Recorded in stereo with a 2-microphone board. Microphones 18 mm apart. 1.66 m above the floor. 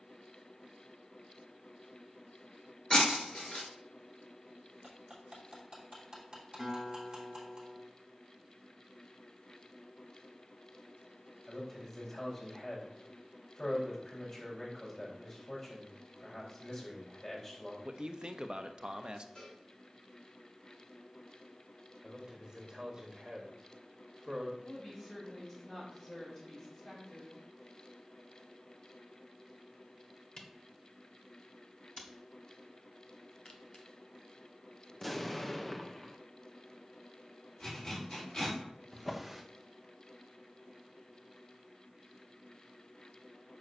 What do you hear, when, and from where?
2.9 s breaking glass: 50° left (ahead or behind), 3 m
4.8 s cutlery clinking: 50° right (ahead or behind), 3 m
6.6 s a guitar: centre (ahead or behind), 3.5 m
11.5 s a man speaking: 35° left (ahead or behind), 4 m
17.8 s a man speaking: 45° right (ahead or behind), 0.7 m
19.4 s a cowbell: 35° left (ahead or behind), 4.5 m
22.0 s a man speaking: 35° right (ahead or behind), 1.2 m
24.6 s a woman speaking: 10° left (ahead or behind), 4.5 m
30.4 s a camera shutter: 60° left (ahead or behind), 1.1 m
34.9 s an explosion: 15° left (ahead or behind), 0.6 m
37.6 s a zipper: 50° left (ahead or behind), 4.5 m
38.9 s a drawer: 5° right (ahead or behind), 0.9 m